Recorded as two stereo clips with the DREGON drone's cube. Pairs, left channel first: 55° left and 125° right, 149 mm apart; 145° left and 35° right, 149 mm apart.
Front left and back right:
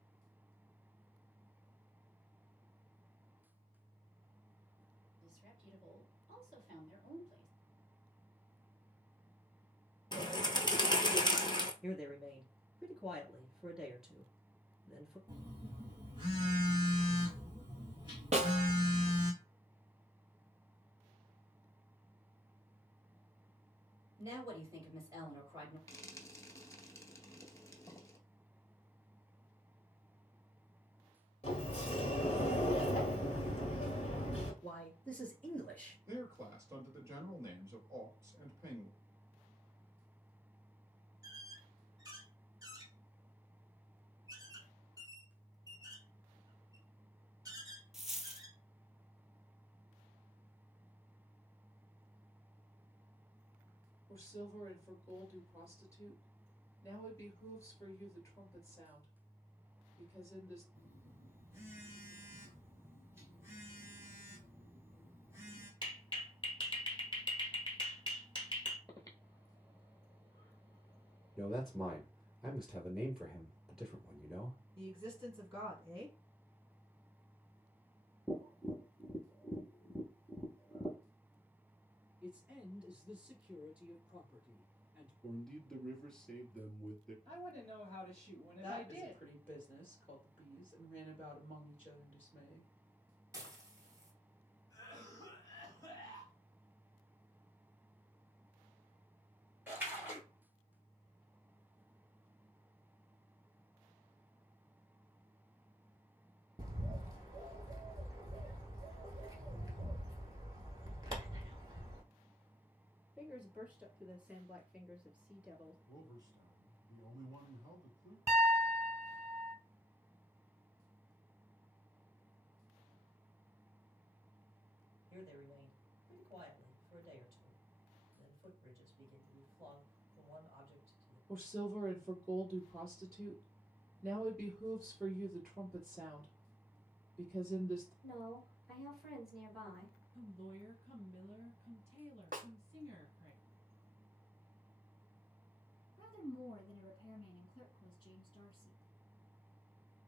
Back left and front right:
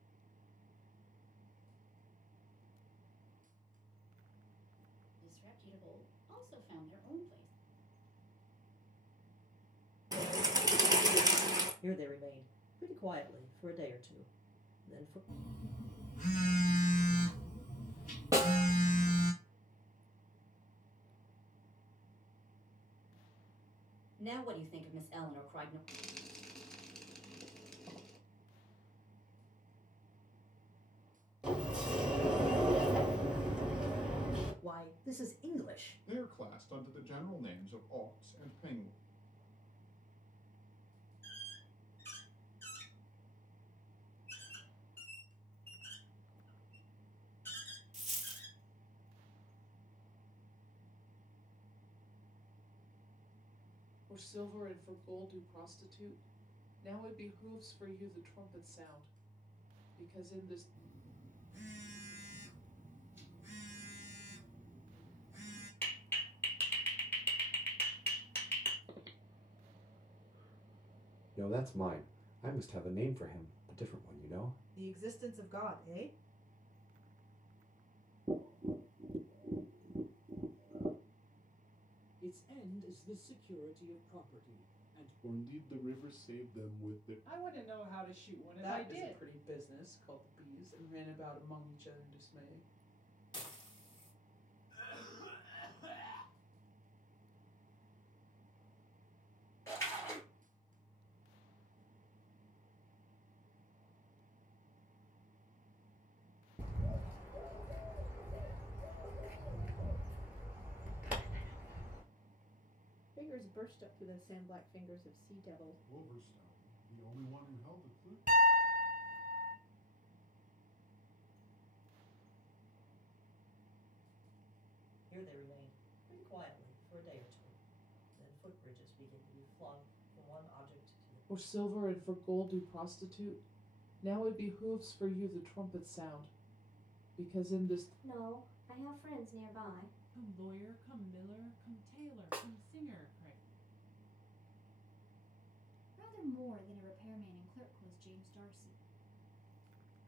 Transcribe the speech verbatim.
This reputable also found their own place. Here they remained pretty quietly for a day or two. Then for Now what do you think of Miss Eleanor? Cried no. Why, this is English. They are classed under the general names of auks and penguin. For silver and for gold you prostitute. Now it behooves for you the trumpet sound, because in this Yo, that's mine. I must have a name for him. A different one, you know? The existence of God, eh? Its end is the security of property, and or indeed the river saved them with it. I want to know how to shoot one, and I did. That is a pretty business, called the bees, and ran about among each other in dismay. Fingers burst up through the sand-black fingers of Sea Devil. Wolverstone, the only one who held the clue. Here they remained, pretty quietly, for a day or two. Then footbridges began to be flung from one object to the... For silver and for gold you prostitute. Now it behooves for you the trumpet sound, because in this... No, I have friends nearby. Come lawyer, come miller, come tailor, come singer, pray. Rather more than a repairman and clerk was James Darcy.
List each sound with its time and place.
5.2 s a woman speaking: 155° left, 1.9 m
10.1 s a bird: 15° left, 0.6 m
11.8 s a man speaking: 155° left, 1.1 m
15.3 s a phone buzzing: 175° left, 1.0 m
18.3 s a snare drum: 100° right, 0.7 m
24.2 s a woman speaking: 165° right, 1.9 m
25.9 s frying: 65° left, 0.5 m
31.4 s a sliding door: 50° left, 0.9 m
34.6 s a man speaking: 115° left, 1.1 m
36.1 s a man speaking: 175° left, 1.4 m
41.2 s a squeak: 155° right, 0.7 m
47.9 s a dropped coin: 35° right, 0.6 m
54.1 s a woman speaking: 55° left, 1.3 m
60.8 s a phone buzzing: 85° right, 1.0 m
65.8 s a clap: 80° left, 1.1 m
68.9 s breathing: 5° left, 0.7 m
71.4 s a man speaking: 155° left, 1.7 m
74.8 s a woman speaking: 85° right, 1.2 m
78.3 s tapping: 20° right, 0.5 m
82.2 s a man speaking: 165° left, 1.5 m
85.2 s a man speaking: 135° left, 1.2 m
87.2 s a woman speaking: 160° right, 1.5 m
88.6 s a woman speaking: 110° left, 1.4 m
93.3 s dishes clattering: 175° right, 1.3 m
94.7 s a cough: 105° left, 1.3 m
99.7 s a splash: straight behind, 1.5 m
106.6 s a bird: 105° right, 0.9 m
113.2 s a woman speaking: 165° left, 1.2 m
115.9 s a man speaking: 175° right, 1.8 m
118.3 s a piano: 55° right, 0.8 m
125.1 s a man speaking: 175° right, 1.9 m
131.3 s a woman speaking: 145° left, 1.6 m
138.0 s a woman speaking: 45° right, 1.3 m
140.1 s a woman speaking: 75° right, 1.4 m
142.3 s a snare drum: 115° right, 0.6 m
146.0 s a woman speaking: 50° left, 1.9 m